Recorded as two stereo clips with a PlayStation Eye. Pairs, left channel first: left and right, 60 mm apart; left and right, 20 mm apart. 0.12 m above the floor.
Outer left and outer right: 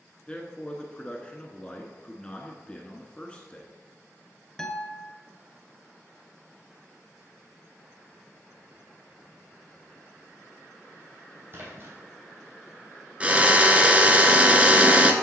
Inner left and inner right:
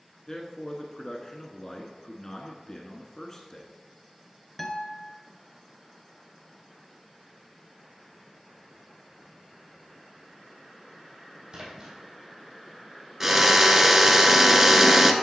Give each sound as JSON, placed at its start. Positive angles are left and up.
{"t": 0.3, "sound": "a man speaking", "side_deg": 20, "distance_m": 1.1}
{"t": 4.6, "sound": "a guitar", "side_deg": 10, "distance_m": 1.1}
{"t": 11.5, "sound": "a splash", "side_deg": -40, "distance_m": 2.5}
{"t": 13.2, "sound": "a drill", "side_deg": -20, "distance_m": 0.7}